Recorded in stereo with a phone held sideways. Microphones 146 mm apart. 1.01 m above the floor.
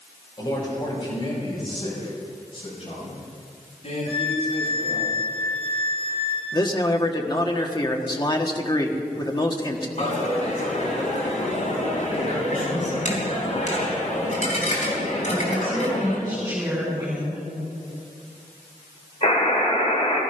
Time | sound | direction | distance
0.4 | a man speaking | 30° left (ahead or behind) | 5 m
4.1 | a violin | 45° left (ahead or behind) | 4.5 m
6.5 | a man speaking | 30° left (ahead or behind) | 1.4 m
10.0 | a dropped coin | 55° left (ahead or behind) | 4 m
15.2 | a woman speaking | 20° right (ahead or behind) | 7.5 m
19.2 | a buzzer | 50° left (ahead or behind) | 3 m